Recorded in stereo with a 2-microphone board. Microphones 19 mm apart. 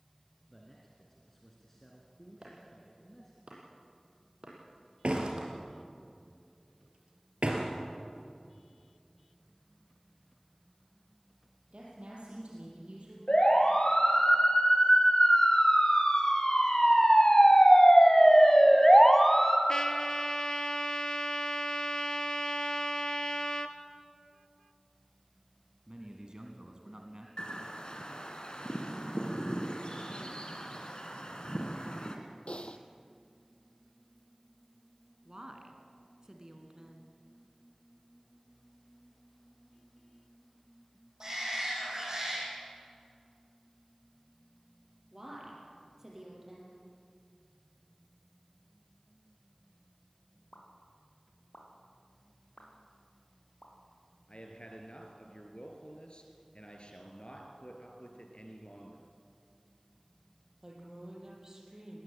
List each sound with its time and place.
0.5 s a man speaking: 10° left (ahead or behind), 2.5 m
2.4 s chopping: 60° right (ahead or behind), 5.5 m
5.0 s a door slam: 75° right (ahead or behind), 3 m
11.7 s a woman speaking: 75° right (ahead or behind), 5.5 m
13.3 s a siren: 50° left (ahead or behind), 6 m; by 19.6 s 10° left (ahead or behind), 2 m
19.7 s a trumpet: 35° left (ahead or behind), 1.1 m
25.9 s a man speaking: 40° right (ahead or behind), 2 m
27.4 s a bird: 50° left (ahead or behind), 2.5 m
32.5 s typing on a keyboard: 80° left, 1.4 m
35.2 s a woman speaking: 35° right (ahead or behind), 2.5 m
41.2 s a shout: 30° right (ahead or behind), 9 m
45.1 s a woman speaking: 20° right (ahead or behind), 7 m
50.5 s a pop: 35° left (ahead or behind), 6 m
54.3 s a man speaking: 60° left (ahead or behind), 3 m
60.6 s a woman speaking: 30° right (ahead or behind), 5.5 m